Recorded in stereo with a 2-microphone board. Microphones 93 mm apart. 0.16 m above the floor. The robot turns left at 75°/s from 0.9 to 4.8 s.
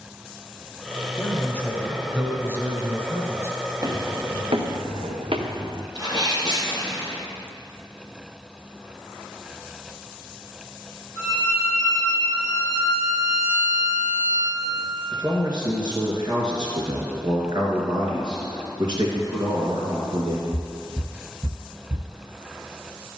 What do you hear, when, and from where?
1.2 s a man speaking: 55° left, 1.4 m; by 3.6 s 125° right, 1.4 m
3.8 s footsteps: 40° right (ahead or behind), 1.6 m; by 5.8 s 50° right (ahead or behind), 1.1 m
6.0 s a sneeze: 45° right (ahead or behind), 3.5 m
11.2 s a violin: 40° right (ahead or behind), 3.5 m
15.1 s a man speaking: 50° right (ahead or behind), 2.5 m
20.5 s footsteps: 10° left (ahead or behind), 0.9 m; by 22.1 s 80° right, 0.7 m